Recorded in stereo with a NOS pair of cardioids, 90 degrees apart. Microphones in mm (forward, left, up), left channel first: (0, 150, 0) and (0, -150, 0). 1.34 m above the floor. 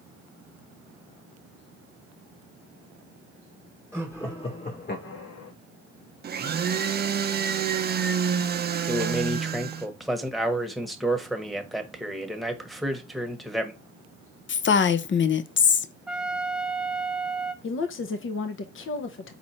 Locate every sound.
3.9 s laughter: 5° left, 1.3 m; by 5.5 s 65° left, 1.0 m
6.2 s a blender: 35° right, 0.7 m
8.9 s a man speaking: straight ahead, 1.2 m
14.5 s a woman speaking: 40° left, 0.6 m
16.1 s a trumpet: straight ahead, 0.7 m
17.6 s a woman speaking: 45° left, 0.7 m